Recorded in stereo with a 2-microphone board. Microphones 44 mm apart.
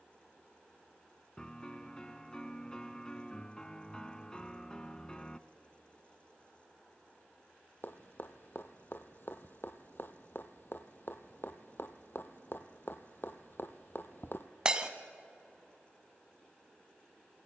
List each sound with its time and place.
1.4 s a piano: 15° left (ahead or behind), 0.5 m
7.8 s dripping: 50° left (ahead or behind), 0.9 m
14.7 s breaking glass: 20° right (ahead or behind), 0.9 m